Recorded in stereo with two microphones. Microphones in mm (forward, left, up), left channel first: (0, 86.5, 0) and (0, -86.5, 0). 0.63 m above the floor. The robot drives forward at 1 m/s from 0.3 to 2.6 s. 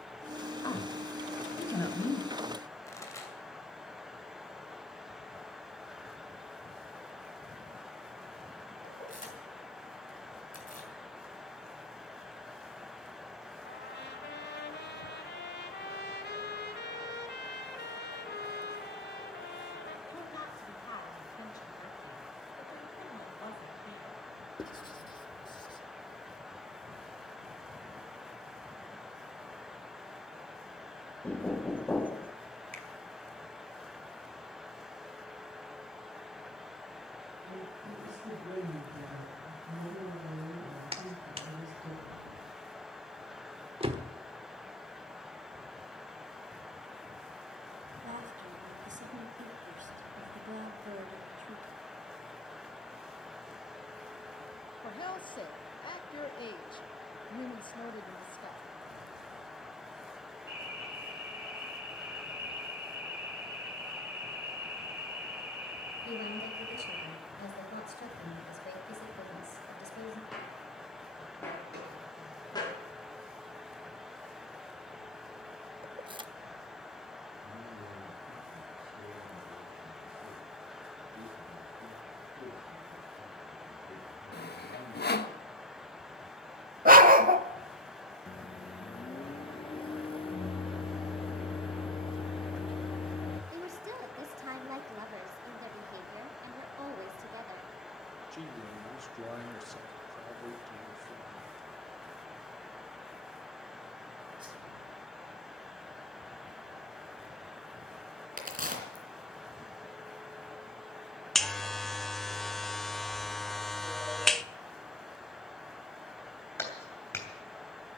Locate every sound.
0.6 s a woman speaking: 20° left (ahead or behind), 2 m; by 2.3 s 15° left (ahead or behind), 3.5 m
2.9 s a pop: 15° left (ahead or behind), 2.5 m
8.8 s keys jangling: 50° left (ahead or behind), 3 m
13.7 s a trumpet: 80° left, 1.5 m
20.1 s a woman speaking: 20° left (ahead or behind), 3 m
24.6 s writing: 25° left (ahead or behind), 1.1 m
31.2 s knocking: 10° left (ahead or behind), 0.6 m
32.7 s a finger snap: 55° right (ahead or behind), 1.9 m
37.4 s a woman speaking: 25° right (ahead or behind), 5.5 m
40.9 s a clap: 35° right (ahead or behind), 1.6 m
43.8 s a door slam: 35° right (ahead or behind), 1.2 m
48.0 s a woman speaking: 45° right (ahead or behind), 1.4 m
54.8 s a woman speaking: 25° left (ahead or behind), 0.6 m
60.5 s an alarm: 65° right (ahead or behind), 6.5 m
66.0 s a woman speaking: 70° left (ahead or behind), 2.5 m
70.3 s footsteps: centre (ahead or behind), 5 m; by 72.7 s 25° left (ahead or behind), 5 m
71.7 s a gunshot: 70° right (ahead or behind), 4.5 m
75.8 s keys jangling: 30° right (ahead or behind), 0.6 m
77.4 s a man speaking: 30° right (ahead or behind), 6 m
84.3 s sawing: 70° left (ahead or behind), 0.9 m
86.8 s a dog barking: 55° right (ahead or behind), 0.9 m
88.3 s a microwave: 30° left (ahead or behind), 0.7 m
93.5 s a woman speaking: 20° right (ahead or behind), 1.1 m
98.3 s a man speaking: centre (ahead or behind), 1.4 m
104.4 s a whoosh: 30° right (ahead or behind), 2.5 m
108.4 s a crack: 55° right (ahead or behind), 2.5 m
111.3 s a buzzer: centre (ahead or behind), 0.5 m
116.6 s a clap: 15° left (ahead or behind), 2.5 m